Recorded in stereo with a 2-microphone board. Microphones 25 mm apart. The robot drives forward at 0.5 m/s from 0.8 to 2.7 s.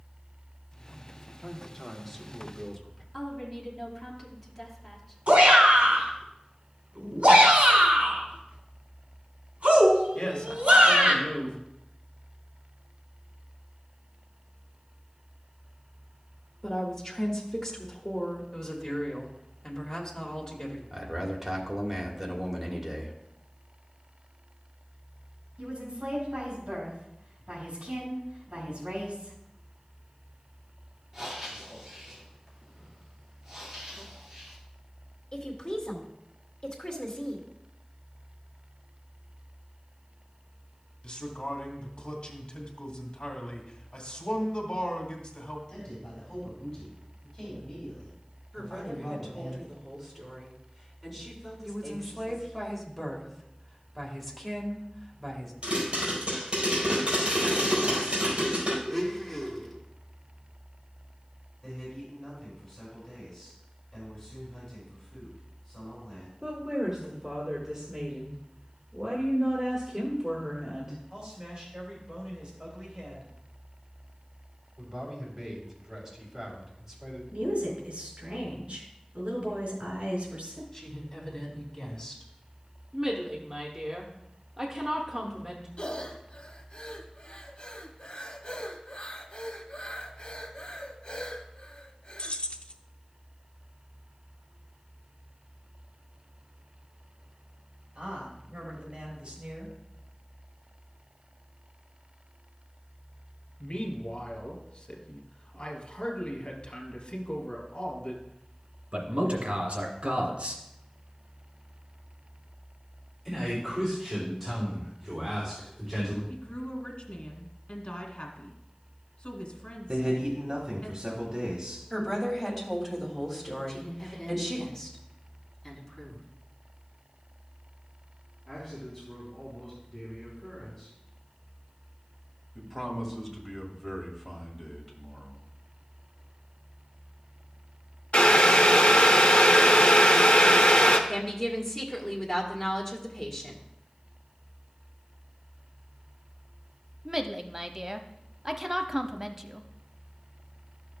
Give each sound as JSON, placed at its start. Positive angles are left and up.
{"t": 1.3, "sound": "a man speaking", "side_deg": 15, "distance_m": 1.1}
{"t": 3.1, "sound": "a woman speaking", "side_deg": 10, "distance_m": 3.0}
{"t": 5.3, "sound": "a shout", "side_deg": -55, "distance_m": 4.0}
{"t": 10.1, "sound": "a man speaking", "side_deg": 55, "distance_m": 1.7}
{"t": 16.6, "sound": "a woman speaking", "side_deg": 25, "distance_m": 1.4}
{"t": 18.5, "sound": "a woman speaking", "side_deg": 35, "distance_m": 2.0}
{"t": 20.9, "sound": "a man speaking", "side_deg": -5, "distance_m": 1.6}
{"t": 25.6, "sound": "a woman speaking", "side_deg": -45, "distance_m": 3.5}
{"t": 31.1, "sound": "breathing", "side_deg": -10, "distance_m": 3.0}
{"t": 35.3, "sound": "a woman speaking", "side_deg": 45, "distance_m": 2.0}
{"t": 41.0, "sound": "a man speaking", "side_deg": 55, "distance_m": 2.0}
{"t": 45.7, "sound": "a man speaking", "side_deg": 40, "distance_m": 4.0}
{"t": 48.5, "sound": "a woman speaking", "side_deg": 5, "distance_m": 4.5}
{"t": 51.6, "sound": "a woman speaking", "side_deg": 10, "distance_m": 1.8}
{"t": 55.6, "sound": "a pop", "side_deg": -40, "distance_m": 4.5}
{"t": 58.9, "sound": "a blender", "side_deg": 10, "distance_m": 1.7}
{"t": 61.6, "sound": "a man speaking", "side_deg": 30, "distance_m": 5.5}
{"t": 66.4, "sound": "a woman speaking", "side_deg": -15, "distance_m": 1.6}
{"t": 71.1, "sound": "a man speaking", "side_deg": -30, "distance_m": 2.5}
{"t": 74.8, "sound": "a man speaking", "side_deg": -10, "distance_m": 3.0}
{"t": 77.3, "sound": "a woman speaking", "side_deg": -60, "distance_m": 3.5}
{"t": 80.7, "sound": "a woman speaking", "side_deg": 25, "distance_m": 4.5}
{"t": 82.9, "sound": "a woman speaking", "side_deg": -15, "distance_m": 1.0}
{"t": 85.8, "sound": "breathing", "side_deg": 45, "distance_m": 1.0}
{"t": 92.2, "sound": "keys jangling", "side_deg": 50, "distance_m": 0.5}
{"t": 98.0, "sound": "a man speaking", "side_deg": -40, "distance_m": 4.5}
{"t": 103.6, "sound": "a man speaking", "side_deg": 50, "distance_m": 2.0}
{"t": 108.9, "sound": "a man speaking", "side_deg": -60, "distance_m": 2.0}
{"t": 113.2, "sound": "a man speaking", "side_deg": 5, "distance_m": 3.0}
{"t": 116.3, "sound": "a woman speaking", "side_deg": 55, "distance_m": 1.9}
{"t": 119.9, "sound": "a man speaking", "side_deg": -40, "distance_m": 1.2}
{"t": 121.9, "sound": "a woman speaking", "side_deg": 5, "distance_m": 2.5}
{"t": 123.7, "sound": "a woman speaking", "side_deg": 25, "distance_m": 3.5}
{"t": 128.5, "sound": "a man speaking", "side_deg": 25, "distance_m": 4.0}
{"t": 132.6, "sound": "a man speaking", "side_deg": 10, "distance_m": 2.5}
{"t": 138.1, "sound": "boiling", "side_deg": 65, "distance_m": 0.9}
{"t": 141.1, "sound": "a woman speaking", "side_deg": 30, "distance_m": 1.5}
{"t": 147.1, "sound": "a woman speaking", "side_deg": -25, "distance_m": 0.6}